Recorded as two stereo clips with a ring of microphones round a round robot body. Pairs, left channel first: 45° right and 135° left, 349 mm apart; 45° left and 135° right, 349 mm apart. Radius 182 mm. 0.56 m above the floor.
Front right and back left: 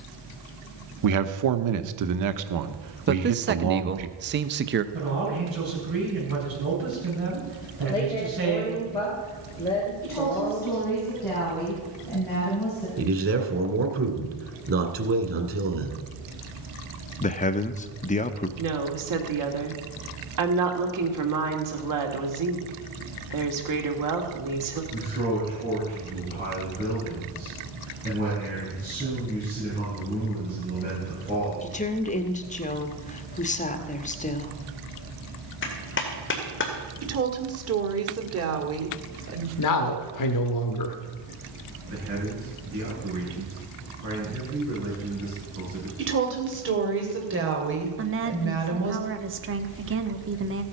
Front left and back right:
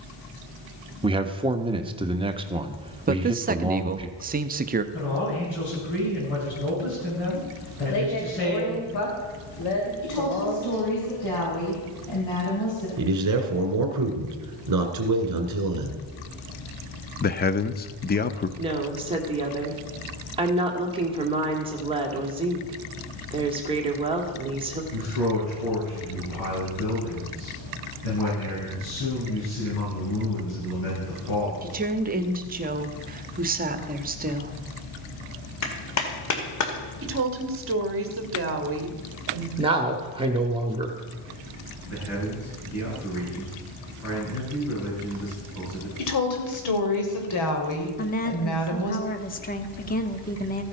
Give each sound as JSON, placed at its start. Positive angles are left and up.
{"t": 1.0, "sound": "a man speaking", "azimuth_deg": 150, "distance_m": 0.9}
{"t": 3.1, "sound": "a man speaking", "azimuth_deg": 175, "distance_m": 0.7}
{"t": 4.9, "sound": "a man speaking", "azimuth_deg": 105, "distance_m": 8.0}
{"t": 7.9, "sound": "a woman speaking", "azimuth_deg": 35, "distance_m": 3.0}
{"t": 10.0, "sound": "a woman speaking", "azimuth_deg": 40, "distance_m": 5.0}
{"t": 13.0, "sound": "a man speaking", "azimuth_deg": -175, "distance_m": 2.0}
{"t": 17.2, "sound": "a man speaking", "azimuth_deg": 5, "distance_m": 0.7}
{"t": 18.6, "sound": "a woman speaking", "azimuth_deg": 150, "distance_m": 2.0}
{"t": 24.9, "sound": "a man speaking", "azimuth_deg": 70, "distance_m": 7.0}
{"t": 31.6, "sound": "a woman speaking", "azimuth_deg": -95, "distance_m": 1.1}
{"t": 35.6, "sound": "a clap", "azimuth_deg": 10, "distance_m": 2.0}
{"t": 37.0, "sound": "a woman speaking", "azimuth_deg": 175, "distance_m": 1.8}
{"t": 39.6, "sound": "a man speaking", "azimuth_deg": -60, "distance_m": 1.1}
{"t": 41.9, "sound": "a man speaking", "azimuth_deg": 95, "distance_m": 7.5}
{"t": 46.0, "sound": "a woman speaking", "azimuth_deg": 80, "distance_m": 3.0}
{"t": 48.0, "sound": "a woman speaking", "azimuth_deg": 100, "distance_m": 1.2}